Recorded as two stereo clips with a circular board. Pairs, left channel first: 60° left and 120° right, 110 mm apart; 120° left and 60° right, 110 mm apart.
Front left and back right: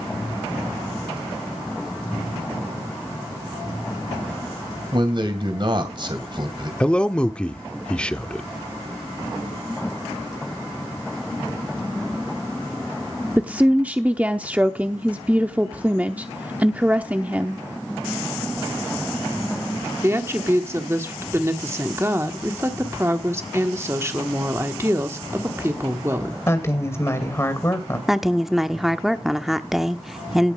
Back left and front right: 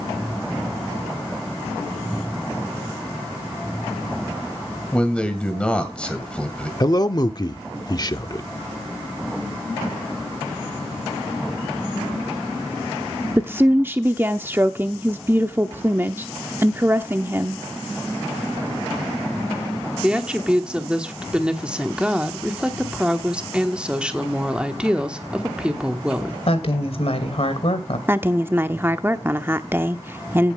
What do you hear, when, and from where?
4.9 s a man speaking: 160° right, 2.5 m
6.8 s a man speaking: 135° left, 0.9 m
13.4 s a woman speaking: 70° right, 0.8 m
20.0 s a woman speaking: 125° right, 1.4 m
26.5 s a woman speaking: 125° left, 2.5 m
28.1 s a woman speaking: 35° right, 0.8 m